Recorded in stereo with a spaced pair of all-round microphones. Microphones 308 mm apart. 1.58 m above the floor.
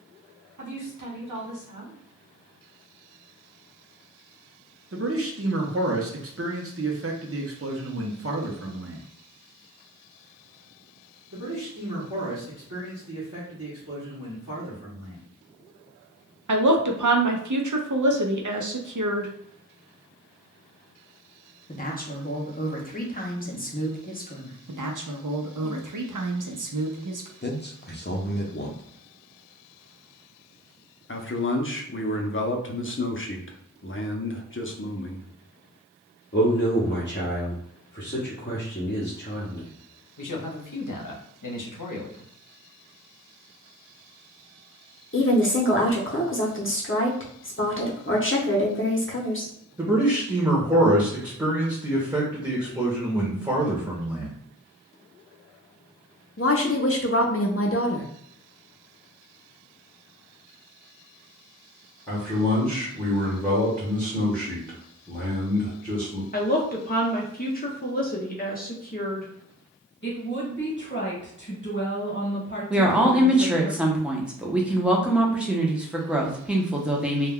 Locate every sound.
0.6 s a woman speaking: 65° right (ahead or behind), 1.1 m
4.9 s a man speaking: 45° right (ahead or behind), 0.6 m
11.3 s a man speaking: 50° right (ahead or behind), 0.9 m
16.5 s a woman speaking: 65° right (ahead or behind), 0.6 m
21.7 s a woman speaking: 25° left (ahead or behind), 0.6 m
24.7 s a woman speaking: 70° right (ahead or behind), 0.6 m
27.4 s a man speaking: 35° left (ahead or behind), 0.6 m
31.1 s a man speaking: 40° left (ahead or behind), 0.5 m
36.3 s a man speaking: 35° left (ahead or behind), 0.7 m
40.2 s a man speaking: 75° left (ahead or behind), 0.7 m
45.1 s a woman speaking: 40° left (ahead or behind), 0.8 m
49.8 s a man speaking: 15° right (ahead or behind), 0.7 m
56.4 s a woman speaking: 45° left (ahead or behind), 0.5 m
62.1 s a man speaking: 10° left (ahead or behind), 0.9 m
66.3 s a woman speaking: 30° left (ahead or behind), 0.5 m
70.0 s a woman speaking: 35° left (ahead or behind), 1.2 m
72.7 s a woman speaking: 5° right (ahead or behind), 0.6 m